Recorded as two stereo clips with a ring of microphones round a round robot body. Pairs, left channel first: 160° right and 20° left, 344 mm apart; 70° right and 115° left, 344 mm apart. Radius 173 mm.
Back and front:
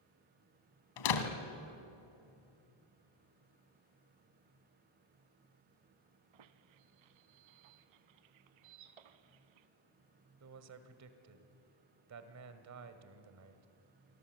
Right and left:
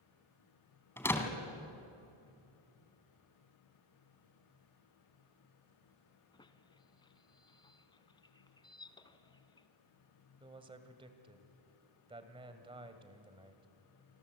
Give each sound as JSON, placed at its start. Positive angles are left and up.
{"t": 1.0, "sound": "a door slam", "azimuth_deg": -150, "distance_m": 2.0}
{"t": 6.3, "sound": "a squeak", "azimuth_deg": 10, "distance_m": 1.0}
{"t": 10.4, "sound": "a man speaking", "azimuth_deg": 40, "distance_m": 1.7}